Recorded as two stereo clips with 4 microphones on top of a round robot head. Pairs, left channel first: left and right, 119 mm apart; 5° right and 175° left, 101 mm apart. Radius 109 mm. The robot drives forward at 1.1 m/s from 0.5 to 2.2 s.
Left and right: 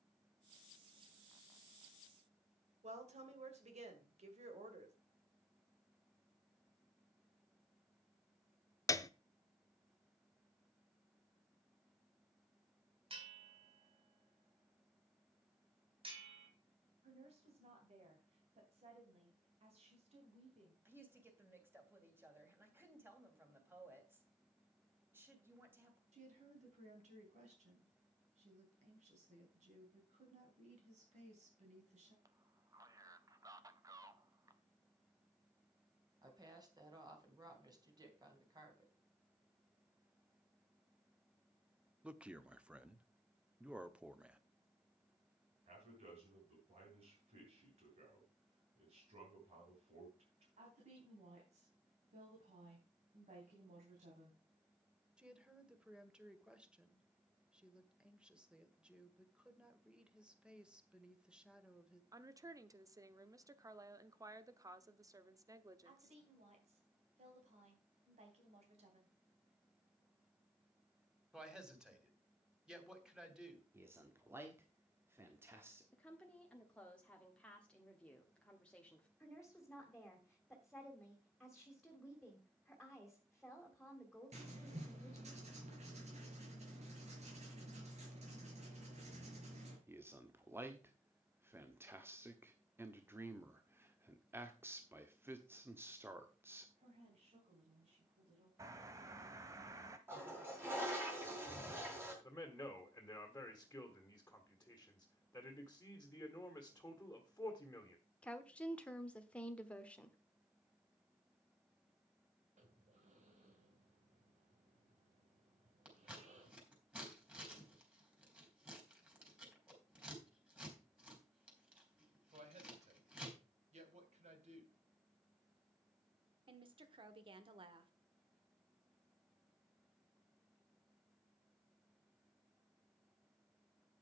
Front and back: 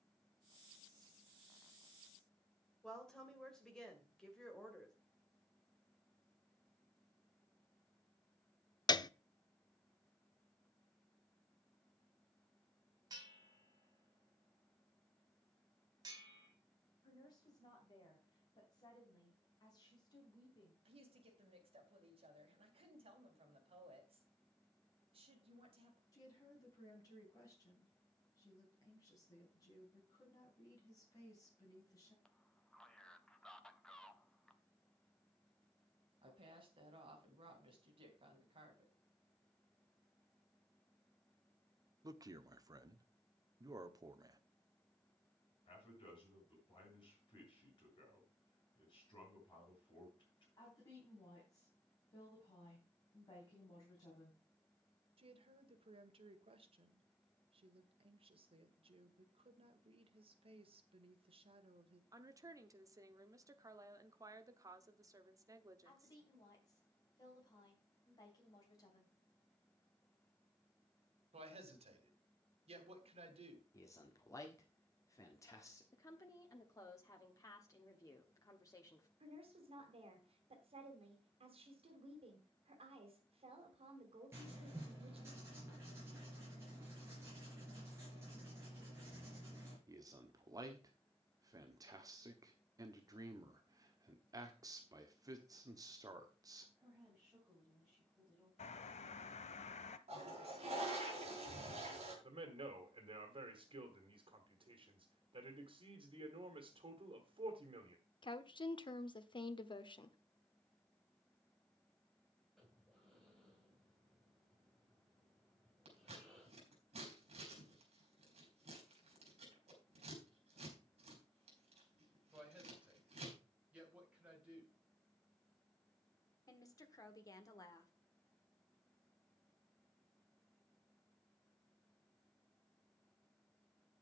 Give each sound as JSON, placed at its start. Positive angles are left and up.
{"t": 2.8, "sound": "a woman speaking", "azimuth_deg": -90, "distance_m": 2.5}
{"t": 8.9, "sound": "a piano", "azimuth_deg": 35, "distance_m": 0.6}
{"t": 13.1, "sound": "a bell", "azimuth_deg": -130, "distance_m": 3.0}
{"t": 17.0, "sound": "a woman speaking", "azimuth_deg": -55, "distance_m": 2.5}
{"t": 20.9, "sound": "a woman speaking", "azimuth_deg": -160, "distance_m": 3.5}
{"t": 26.1, "sound": "a woman speaking", "azimuth_deg": -65, "distance_m": 4.0}
{"t": 32.2, "sound": "a man speaking", "azimuth_deg": -80, "distance_m": 1.2}
{"t": 36.2, "sound": "a woman speaking", "azimuth_deg": -145, "distance_m": 3.5}
{"t": 42.0, "sound": "a man speaking", "azimuth_deg": -165, "distance_m": 1.0}
{"t": 45.7, "sound": "a man speaking", "azimuth_deg": -55, "distance_m": 7.0}
{"t": 50.6, "sound": "a woman speaking", "azimuth_deg": -65, "distance_m": 3.5}
{"t": 55.2, "sound": "a woman speaking", "azimuth_deg": -170, "distance_m": 1.8}
{"t": 62.1, "sound": "a woman speaking", "azimuth_deg": -140, "distance_m": 1.2}
{"t": 65.8, "sound": "a woman speaking", "azimuth_deg": -60, "distance_m": 3.5}
{"t": 71.3, "sound": "a man speaking", "azimuth_deg": -175, "distance_m": 3.0}
{"t": 73.7, "sound": "a man speaking", "azimuth_deg": -35, "distance_m": 1.7}
{"t": 75.9, "sound": "a woman speaking", "azimuth_deg": 15, "distance_m": 1.6}
{"t": 79.2, "sound": "a woman speaking", "azimuth_deg": 180, "distance_m": 2.5}
{"t": 84.3, "sound": "writing", "azimuth_deg": -115, "distance_m": 4.0}
{"t": 89.9, "sound": "a man speaking", "azimuth_deg": -150, "distance_m": 1.3}
{"t": 96.8, "sound": "a woman speaking", "azimuth_deg": -105, "distance_m": 5.0}
{"t": 98.6, "sound": "a bird", "azimuth_deg": -20, "distance_m": 0.7}
{"t": 100.1, "sound": "a toilet flushing", "azimuth_deg": -160, "distance_m": 4.0}
{"t": 102.2, "sound": "a man speaking", "azimuth_deg": 165, "distance_m": 2.0}
{"t": 108.2, "sound": "a woman speaking", "azimuth_deg": 15, "distance_m": 1.2}
{"t": 112.6, "sound": "breathing", "azimuth_deg": -95, "distance_m": 3.0}
{"t": 115.8, "sound": "scissors", "azimuth_deg": -170, "distance_m": 5.0}
{"t": 122.3, "sound": "a man speaking", "azimuth_deg": -105, "distance_m": 3.0}
{"t": 126.5, "sound": "a woman speaking", "azimuth_deg": -55, "distance_m": 1.4}